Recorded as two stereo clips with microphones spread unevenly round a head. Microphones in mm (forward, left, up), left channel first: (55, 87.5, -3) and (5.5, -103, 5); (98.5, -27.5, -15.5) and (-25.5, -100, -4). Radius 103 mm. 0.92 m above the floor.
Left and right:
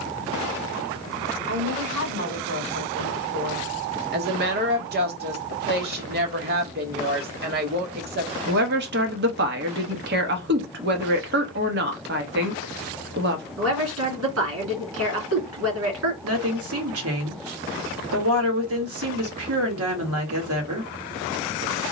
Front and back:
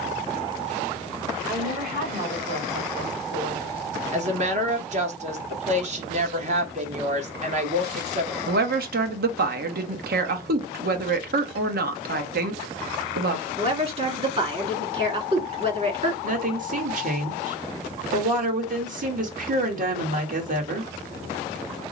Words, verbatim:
I never have known a girl like that before. As a matter of justice, the place should never have been yours, and I won't accept it. Whoever started the fire didn't care a hoot whether it hurt or not, I think. Well, whoever started the fire didn't care a hoot whether it hurt. Nothing seemed changed. The water within seemed as pure and diamond-like as ever.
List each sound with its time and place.
1.5 s a woman speaking: 135° right, 2 m
4.1 s a woman speaking: 130° right, 1.0 m
8.5 s a woman speaking: 145° right, 0.8 m
13.6 s a woman speaking: 100° right, 2 m
16.2 s a woman speaking: 125° right, 1.5 m